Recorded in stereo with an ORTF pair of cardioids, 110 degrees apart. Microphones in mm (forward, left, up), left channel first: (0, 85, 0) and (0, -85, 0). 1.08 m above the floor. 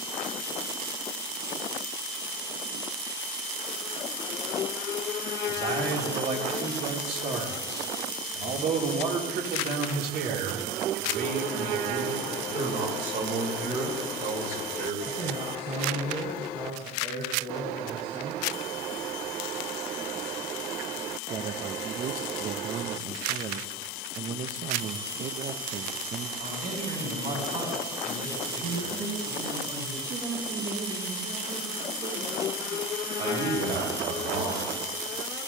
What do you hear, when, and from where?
5.5 s a man speaking: 55° right, 3 m
12.4 s a man speaking: 50° right, 4 m
15.1 s a man speaking: 35° right, 5 m
21.3 s a man speaking: 45° right, 0.9 m
26.4 s a man speaking: 50° right, 7 m
28.6 s a man speaking: 50° right, 7.5 m
30.0 s a woman speaking: 55° right, 4 m
33.2 s a man speaking: 55° right, 6.5 m